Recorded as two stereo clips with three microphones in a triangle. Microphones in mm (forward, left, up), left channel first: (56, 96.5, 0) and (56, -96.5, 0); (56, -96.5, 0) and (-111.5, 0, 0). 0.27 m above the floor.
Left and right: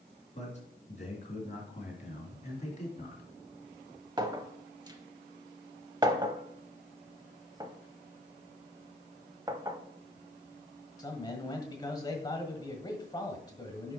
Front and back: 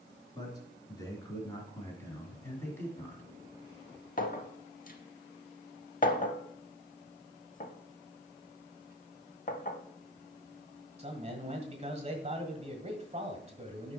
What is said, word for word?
But they could not quiet down, and they did not. Some men went because they thought it would be a great frolic to go to a new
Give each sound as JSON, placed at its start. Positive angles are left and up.
{"t": 0.3, "sound": "a man speaking", "azimuth_deg": 40, "distance_m": 3.5}
{"t": 4.2, "sound": "a clink", "azimuth_deg": -30, "distance_m": 0.7}
{"t": 11.0, "sound": "a man speaking", "azimuth_deg": 140, "distance_m": 1.4}